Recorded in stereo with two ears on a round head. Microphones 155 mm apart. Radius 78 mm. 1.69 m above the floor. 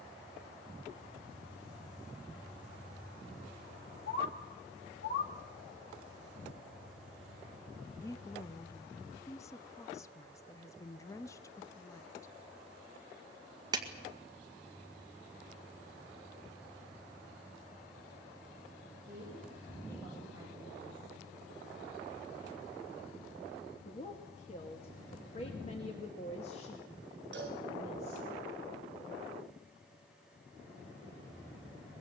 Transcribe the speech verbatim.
You glow like a piece of phosphorus that has been drenched with light. The wolf killed a great many of the boy's sheep, and then slept.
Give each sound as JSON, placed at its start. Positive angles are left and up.
{"t": 4.1, "sound": "a bird", "side_deg": 55, "distance_m": 1.7}
{"t": 8.0, "sound": "a woman speaking", "side_deg": 20, "distance_m": 0.7}
{"t": 13.7, "sound": "a clap", "side_deg": -25, "distance_m": 1.8}
{"t": 19.1, "sound": "a woman speaking", "side_deg": -20, "distance_m": 8.5}
{"t": 23.9, "sound": "a woman speaking", "side_deg": 35, "distance_m": 2.5}
{"t": 27.3, "sound": "a cowbell", "side_deg": -60, "distance_m": 7.5}